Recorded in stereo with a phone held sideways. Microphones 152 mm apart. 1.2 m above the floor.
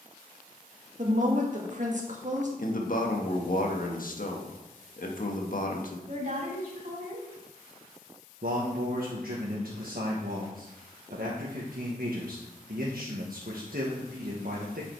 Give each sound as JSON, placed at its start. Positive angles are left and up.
{"t": 1.0, "sound": "a woman speaking", "side_deg": -55, "distance_m": 1.6}
{"t": 2.6, "sound": "a man speaking", "side_deg": 65, "distance_m": 1.4}
{"t": 6.1, "sound": "a woman speaking", "side_deg": -60, "distance_m": 3.0}
{"t": 8.4, "sound": "a man speaking", "side_deg": -75, "distance_m": 1.2}